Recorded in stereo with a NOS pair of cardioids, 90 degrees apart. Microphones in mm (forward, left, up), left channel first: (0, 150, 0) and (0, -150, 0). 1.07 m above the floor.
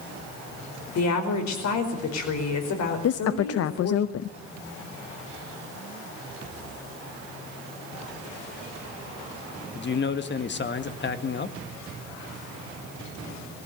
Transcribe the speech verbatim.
The average size of the tree is about... This upper track was open. Do you notice any signs of packing up?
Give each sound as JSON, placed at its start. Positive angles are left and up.
{"t": 0.9, "sound": "a woman speaking", "azimuth_deg": 65, "distance_m": 5.0}
{"t": 3.0, "sound": "a woman speaking", "azimuth_deg": 55, "distance_m": 0.6}
{"t": 9.8, "sound": "a man speaking", "azimuth_deg": 40, "distance_m": 1.7}